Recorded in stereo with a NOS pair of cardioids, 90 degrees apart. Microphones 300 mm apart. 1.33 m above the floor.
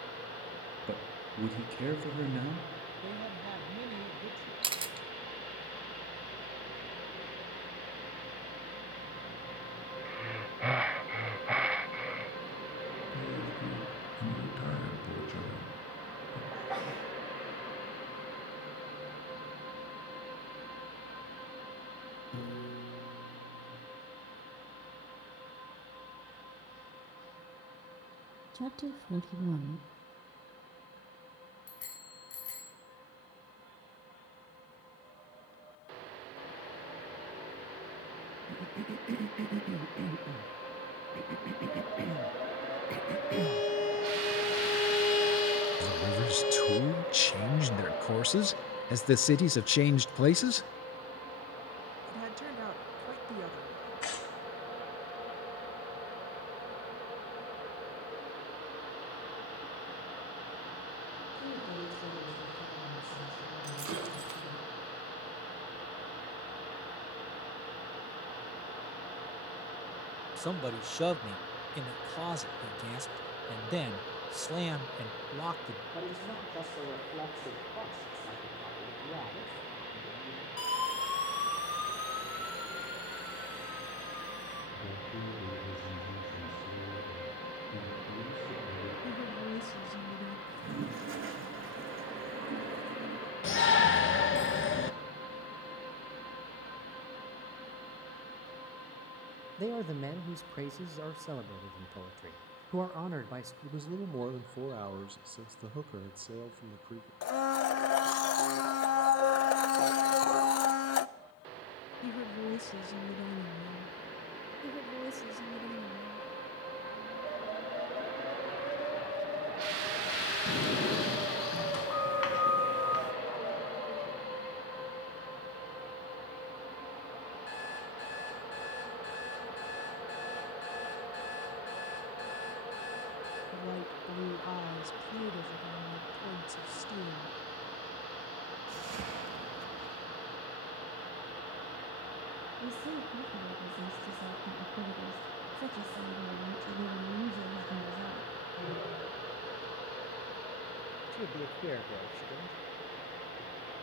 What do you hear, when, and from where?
0.9 s a man speaking: 30° right, 3 m
3.0 s a woman speaking: 65° right, 1.2 m
4.6 s a camera shutter: 20° right, 1.0 m
10.1 s breathing: 5° right, 0.7 m
13.1 s a man speaking: 50° left, 7 m
16.5 s a sneeze: straight ahead, 8 m
22.3 s a piano: 45° left, 7.5 m
28.5 s a woman speaking: 15° right, 1.0 m
31.7 s a bicycle bell: 55° left, 7.5 m
38.5 s a cough: 30° right, 0.8 m
43.3 s a violin: 30° left, 2.5 m
45.8 s a man speaking: 45° left, 0.5 m
52.1 s a woman speaking: 45° right, 1.2 m
54.0 s tearing paper: 50° left, 2.5 m
61.4 s a woman speaking: 70° left, 6.5 m
63.6 s breaking glass: 50° right, 4 m
70.4 s a man speaking: straight ahead, 0.9 m
75.9 s a man speaking: straight ahead, 4.5 m
80.6 s a siren: 55° left, 8.5 m
84.7 s a man speaking: 40° left, 4 m
89.0 s a woman speaking: 50° left, 2 m
90.5 s a toilet flushing: 45° right, 2.5 m
93.4 s a shout: 45° left, 1.9 m
99.6 s a man speaking: 10° right, 1.4 m
103.6 s a man speaking: 20° right, 1.3 m
107.2 s a blender: 60° left, 0.9 m
112.0 s a woman speaking: 65° left, 0.7 m
114.6 s a woman speaking: straight ahead, 1.2 m
120.5 s a sliding door: 55° left, 4.5 m
127.5 s an alarm clock: 40° left, 7 m
133.5 s a woman speaking: 60° left, 1.0 m
138.7 s a whoosh: 60° right, 1.7 m
142.6 s a woman speaking: 50° right, 2.5 m
148.6 s laughter: 60° left, 9.5 m
151.1 s a man speaking: 35° left, 1.4 m